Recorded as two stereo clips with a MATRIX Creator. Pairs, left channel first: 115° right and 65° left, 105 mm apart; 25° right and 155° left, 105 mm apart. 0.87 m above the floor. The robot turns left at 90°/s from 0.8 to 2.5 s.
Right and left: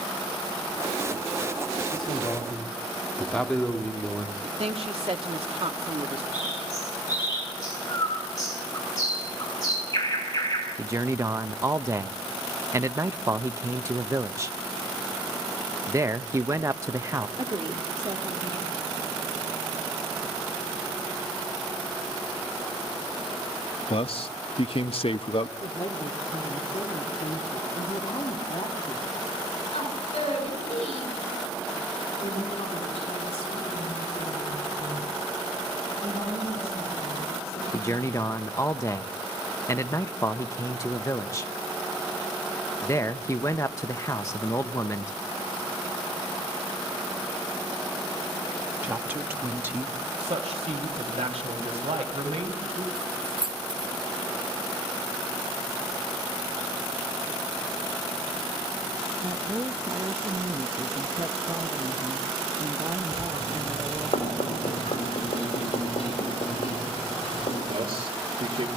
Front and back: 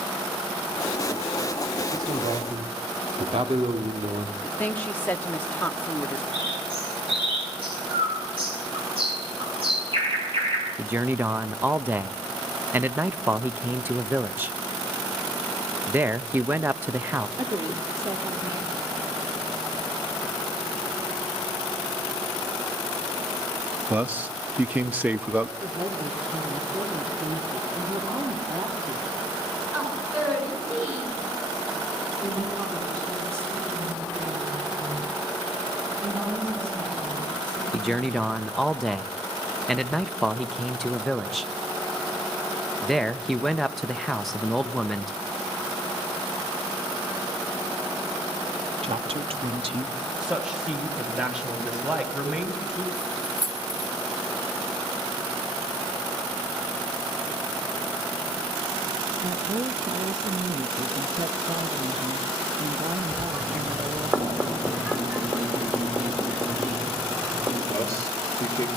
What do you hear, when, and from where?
1.9 s a man speaking: 145° right, 2.5 m; by 4.3 s 165° left, 2.5 m
4.4 s a woman speaking: 50° left, 1.5 m
6.3 s a bird: 170° right, 8.5 m
10.8 s a man speaking: 100° left, 0.6 m
17.4 s a woman speaking: 105° left, 1.9 m
23.9 s a man speaking: 130° right, 0.7 m
25.6 s a woman speaking: 150° right, 2.5 m
29.7 s a woman speaking: 135° right, 8.5 m
32.2 s a woman speaking: 135° right, 7 m
37.7 s a man speaking: 110° right, 0.9 m
48.7 s a woman speaking: 135° left, 1.1 m
50.2 s a man speaking: 75° left, 3.5 m
53.0 s keys jangling: 30° left, 1.1 m
59.2 s a woman speaking: 125° left, 0.6 m
63.1 s knocking: 125° right, 4 m
67.7 s a man speaking: 40° left, 2.5 m